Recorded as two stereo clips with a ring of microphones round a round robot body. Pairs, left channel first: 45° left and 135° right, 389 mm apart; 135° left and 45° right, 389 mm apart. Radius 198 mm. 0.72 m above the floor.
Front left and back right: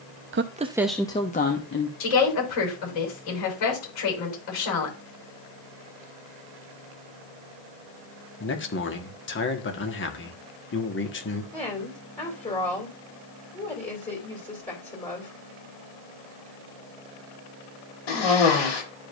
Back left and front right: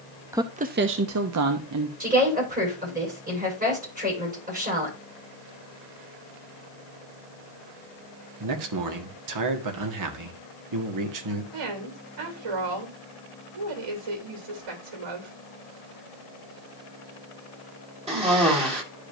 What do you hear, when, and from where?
0.3 s a woman speaking: 120° right, 0.7 m; by 1.9 s 10° right, 1.2 m
2.0 s a woman speaking: 25° left, 7.5 m
8.4 s a man speaking: 10° right, 1.7 m
11.5 s a woman speaking: 25° right, 3 m
18.1 s a cough: 30° left, 5 m